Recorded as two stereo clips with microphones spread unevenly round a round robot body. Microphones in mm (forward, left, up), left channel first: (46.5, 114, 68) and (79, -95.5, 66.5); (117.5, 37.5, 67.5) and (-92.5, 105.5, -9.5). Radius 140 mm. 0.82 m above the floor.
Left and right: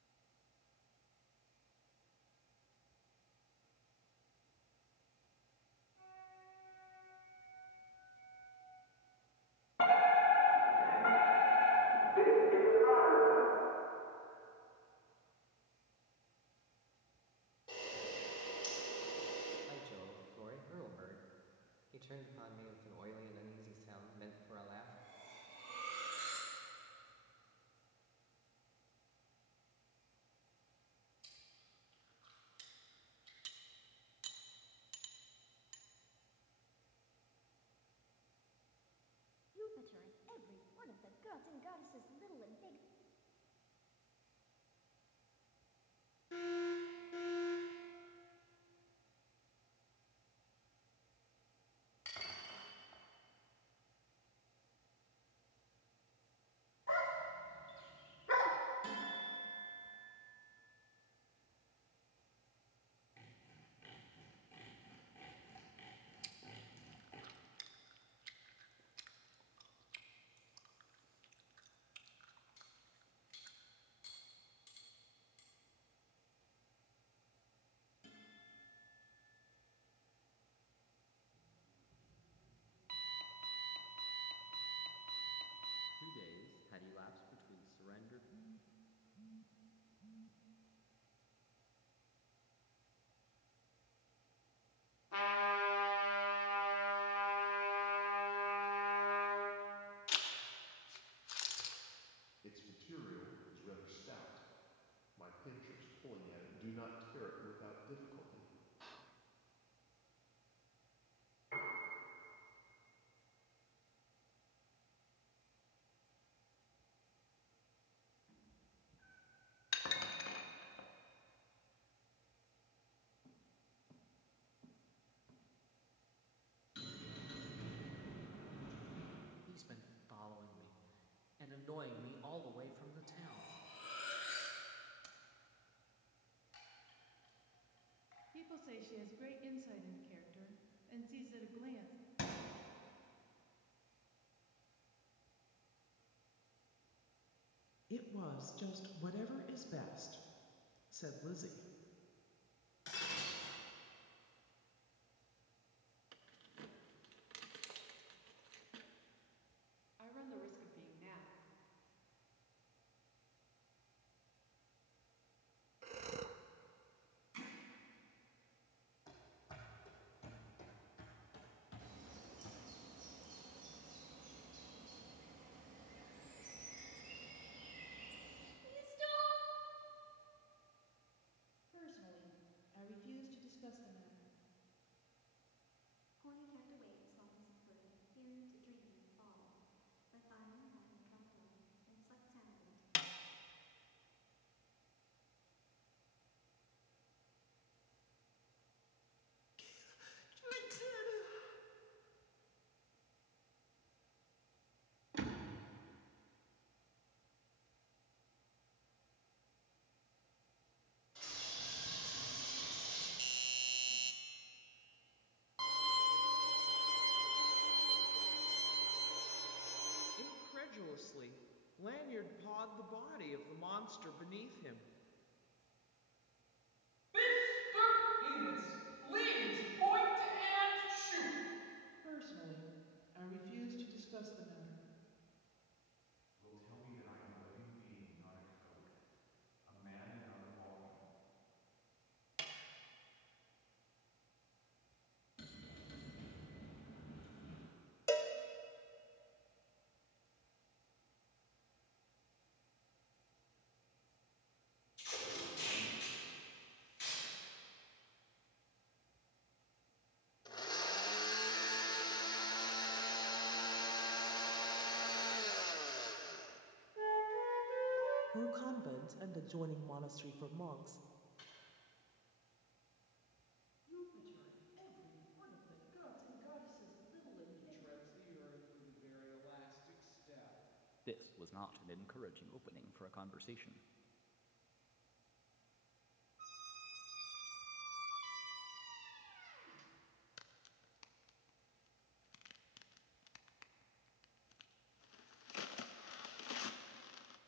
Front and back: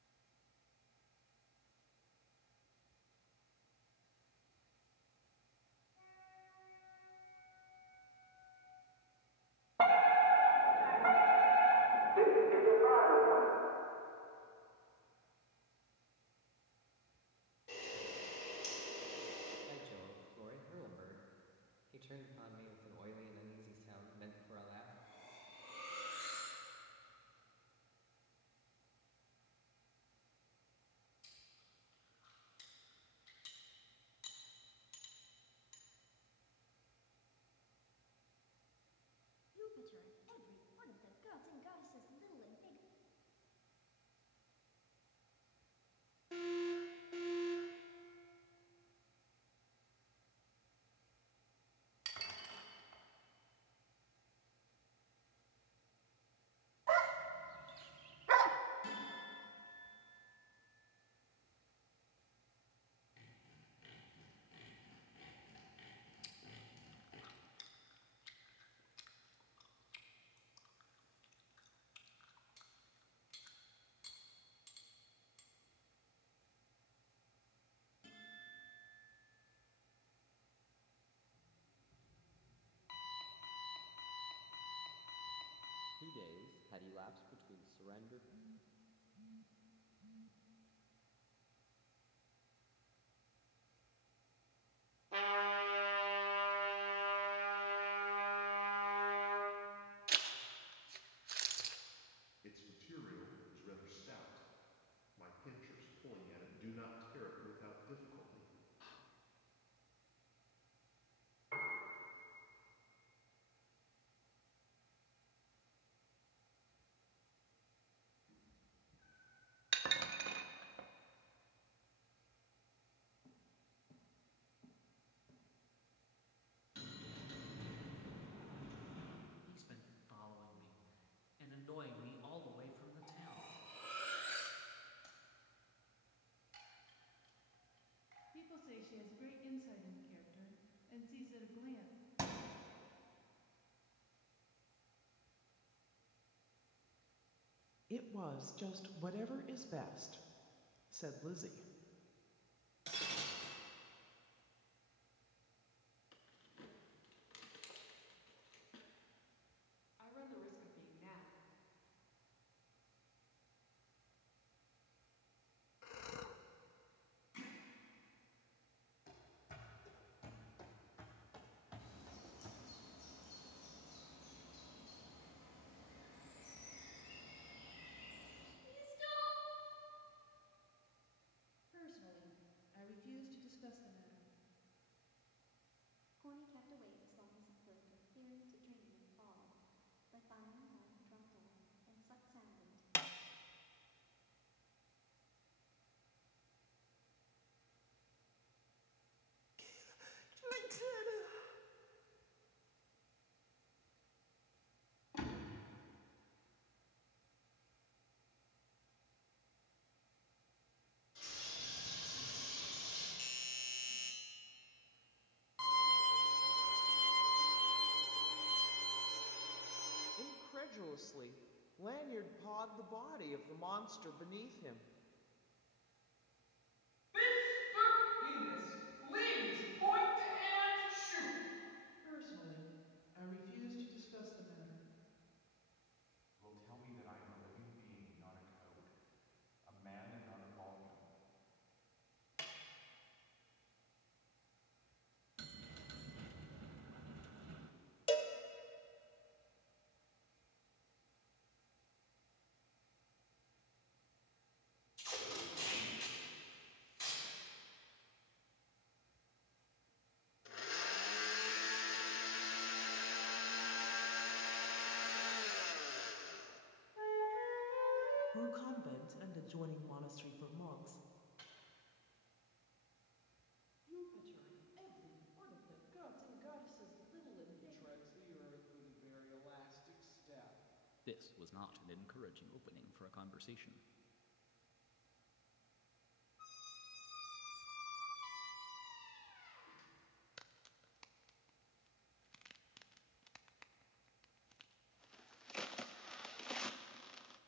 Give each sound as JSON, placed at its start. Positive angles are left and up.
{"t": 6.0, "sound": "a flute", "azimuth_deg": -55, "distance_m": 2.5}
{"t": 9.8, "sound": "a fire alarm", "azimuth_deg": 105, "distance_m": 2.5}
{"t": 17.7, "sound": "a camera shutter", "azimuth_deg": 30, "distance_m": 4.5}
{"t": 19.7, "sound": "a man speaking", "azimuth_deg": -150, "distance_m": 0.9}
{"t": 24.9, "sound": "cutlery clinking", "azimuth_deg": -50, "distance_m": 4.0}
{"t": 31.2, "sound": "chewing", "azimuth_deg": -15, "distance_m": 2.5}
{"t": 32.6, "sound": "cutlery clinking", "azimuth_deg": -60, "distance_m": 1.1}
{"t": 39.5, "sound": "a woman speaking", "azimuth_deg": 15, "distance_m": 0.9}
{"t": 46.3, "sound": "an alarm", "azimuth_deg": 80, "distance_m": 3.0}
{"t": 52.0, "sound": "dishes clattering", "azimuth_deg": 180, "distance_m": 1.2}
{"t": 56.9, "sound": "a dog barking", "azimuth_deg": 135, "distance_m": 0.5}
{"t": 58.8, "sound": "a guitar", "azimuth_deg": -15, "distance_m": 5.0}
{"t": 63.2, "sound": "sawing", "azimuth_deg": 20, "distance_m": 1.7}
{"t": 66.2, "sound": "chewing", "azimuth_deg": -30, "distance_m": 0.7}
{"t": 72.6, "sound": "cutlery clinking", "azimuth_deg": 70, "distance_m": 2.0}
{"t": 78.0, "sound": "a guitar", "azimuth_deg": 40, "distance_m": 3.0}
{"t": 81.3, "sound": "an alarm clock", "azimuth_deg": -25, "distance_m": 1.2}
{"t": 86.0, "sound": "a man speaking", "azimuth_deg": 115, "distance_m": 0.7}
{"t": 88.3, "sound": "a phone buzzing", "azimuth_deg": 170, "distance_m": 1.3}
{"t": 95.1, "sound": "a trumpet", "azimuth_deg": 100, "distance_m": 1.6}
{"t": 100.1, "sound": "a zipper", "azimuth_deg": 105, "distance_m": 0.6}
{"t": 102.4, "sound": "a man speaking", "azimuth_deg": 35, "distance_m": 1.5}
{"t": 108.8, "sound": "whispering", "azimuth_deg": 10, "distance_m": 0.7}
{"t": 111.5, "sound": "a piano", "azimuth_deg": 50, "distance_m": 3.5}
{"t": 118.3, "sound": "a cat meowing", "azimuth_deg": 15, "distance_m": 2.5}
{"t": 119.7, "sound": "dishes clattering", "azimuth_deg": 130, "distance_m": 0.6}
{"t": 123.2, "sound": "footsteps", "azimuth_deg": 40, "distance_m": 2.5}
{"t": 126.8, "sound": "a bell", "azimuth_deg": 65, "distance_m": 4.0}
{"t": 129.5, "sound": "a man speaking", "azimuth_deg": -10, "distance_m": 1.3}
{"t": 133.0, "sound": "cutlery clinking", "azimuth_deg": 65, "distance_m": 1.4}
{"t": 135.0, "sound": "keys jangling", "azimuth_deg": -100, "distance_m": 1.1}
{"t": 136.5, "sound": "a chime", "azimuth_deg": 115, "distance_m": 3.0}
{"t": 138.3, "sound": "a woman speaking", "azimuth_deg": -85, "distance_m": 1.1}
{"t": 142.2, "sound": "a thud", "azimuth_deg": 75, "distance_m": 1.2}
{"t": 147.9, "sound": "a woman speaking", "azimuth_deg": 90, "distance_m": 0.8}
{"t": 152.9, "sound": "breaking glass", "azimuth_deg": 90, "distance_m": 2.0}
{"t": 156.1, "sound": "keys jangling", "azimuth_deg": -70, "distance_m": 0.9}
{"t": 160.0, "sound": "a woman speaking", "azimuth_deg": -25, "distance_m": 1.8}
{"t": 165.8, "sound": "breathing", "azimuth_deg": -20, "distance_m": 0.5}
{"t": 167.3, "sound": "hammering", "azimuth_deg": -60, "distance_m": 3.5}
{"t": 169.1, "sound": "running footsteps", "azimuth_deg": 25, "distance_m": 3.0}
{"t": 171.8, "sound": "a bird", "azimuth_deg": -35, "distance_m": 1.8}
{"t": 178.6, "sound": "crying", "azimuth_deg": -30, "distance_m": 1.1}
{"t": 181.7, "sound": "a woman speaking", "azimuth_deg": 40, "distance_m": 1.7}
{"t": 186.2, "sound": "a woman speaking", "azimuth_deg": 100, "distance_m": 1.9}
{"t": 192.9, "sound": "a snare drum", "azimuth_deg": 65, "distance_m": 0.5}
{"t": 199.6, "sound": "a sneeze", "azimuth_deg": 95, "distance_m": 0.8}
{"t": 205.1, "sound": "a door slam", "azimuth_deg": -45, "distance_m": 1.1}
{"t": 211.2, "sound": "a bird", "azimuth_deg": 15, "distance_m": 5.0}
{"t": 213.2, "sound": "a doorbell", "azimuth_deg": -65, "distance_m": 0.9}
{"t": 215.6, "sound": "a violin", "azimuth_deg": -10, "distance_m": 2.5}
{"t": 220.2, "sound": "a woman speaking", "azimuth_deg": 65, "distance_m": 0.7}
{"t": 227.1, "sound": "a shout", "azimuth_deg": -20, "distance_m": 4.0}
{"t": 232.0, "sound": "a woman speaking", "azimuth_deg": -20, "distance_m": 2.5}
{"t": 236.4, "sound": "a man speaking", "azimuth_deg": 70, "distance_m": 5.0}
{"t": 242.4, "sound": "a snare drum", "azimuth_deg": -125, "distance_m": 1.1}
{"t": 245.4, "sound": "a bell", "azimuth_deg": 145, "distance_m": 0.7}
{"t": 248.1, "sound": "a cowbell", "azimuth_deg": 25, "distance_m": 0.7}
{"t": 255.0, "sound": "tape being pulled", "azimuth_deg": 60, "distance_m": 4.5}
{"t": 260.4, "sound": "a blender", "azimuth_deg": 25, "distance_m": 0.7}
{"t": 267.0, "sound": "a flute", "azimuth_deg": -30, "distance_m": 2.0}
{"t": 268.3, "sound": "a woman speaking", "azimuth_deg": -10, "distance_m": 0.9}
{"t": 271.4, "sound": "a microwave", "azimuth_deg": 80, "distance_m": 3.5}
{"t": 273.9, "sound": "a woman speaking", "azimuth_deg": 80, "distance_m": 3.0}
{"t": 277.6, "sound": "a woman speaking", "azimuth_deg": 65, "distance_m": 1.8}
{"t": 281.1, "sound": "a man speaking", "azimuth_deg": 20, "distance_m": 0.5}
{"t": 286.4, "sound": "a squeak", "azimuth_deg": -25, "distance_m": 1.1}
{"t": 290.4, "sound": "a crack", "azimuth_deg": 75, "distance_m": 0.5}